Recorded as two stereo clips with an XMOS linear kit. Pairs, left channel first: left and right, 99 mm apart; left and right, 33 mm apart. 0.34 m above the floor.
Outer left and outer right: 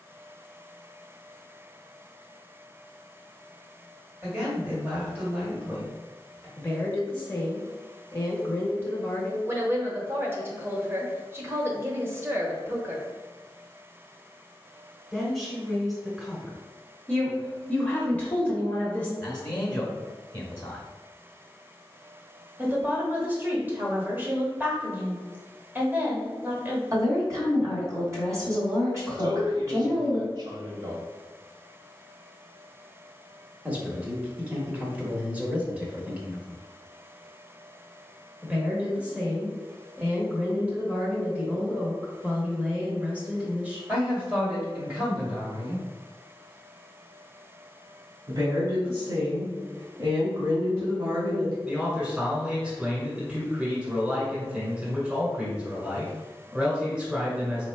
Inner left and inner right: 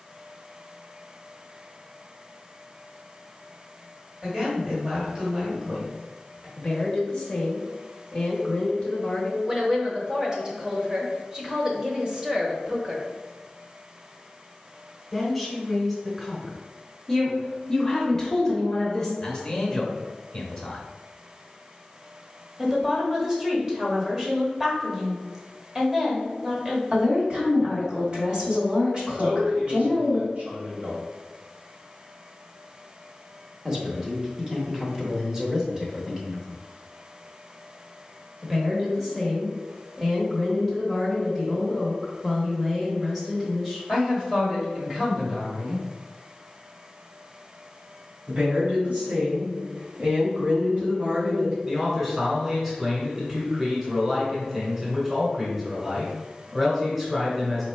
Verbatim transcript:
Again, they laughed delightedly. The bear did the same, and grinned into the bargain. When a whim of authority took hold of her, she called it giving a stir with poker. Then she raised the copper. You you haven't told anyone of this? That's the angel, Camel Time. At the bottom of the street, however, she looked back again. And then, not a... A very common article of dress was a large cloak, generally... That's primitive. He can't be comfortable in his arithmetic or thinking of them. The bear did the same, and grinned into the bargain at the old oak while he lay and rested in the sh... I have thought it incumbent on me. The bear did the same, and grinned into the bargain at... The author solemnly explained that the two creeds were alike in things in which all creeds are alike, or else he described them as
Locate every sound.
4.2 s a woman speaking: 15° right (ahead or behind), 1.8 m
6.6 s a woman speaking: 25° left (ahead or behind), 0.9 m
9.4 s a woman speaking: 25° right (ahead or behind), 1.0 m
15.1 s a woman speaking: centre (ahead or behind), 1.3 m
17.1 s a woman speaking: 15° left (ahead or behind), 1.0 m
19.2 s a man speaking: 20° left (ahead or behind), 0.9 m
22.6 s a woman speaking: 20° right (ahead or behind), 1.1 m
26.9 s a woman speaking: 35° right (ahead or behind), 1.6 m
29.2 s a man speaking: 45° right (ahead or behind), 1.3 m
33.6 s a man speaking: 15° right (ahead or behind), 1.1 m
38.4 s a woman speaking: 15° right (ahead or behind), 1.1 m
43.9 s a man speaking: 15° right (ahead or behind), 1.9 m
48.3 s a woman speaking: 40° right (ahead or behind), 2.0 m
51.6 s a man speaking: 10° right (ahead or behind), 1.5 m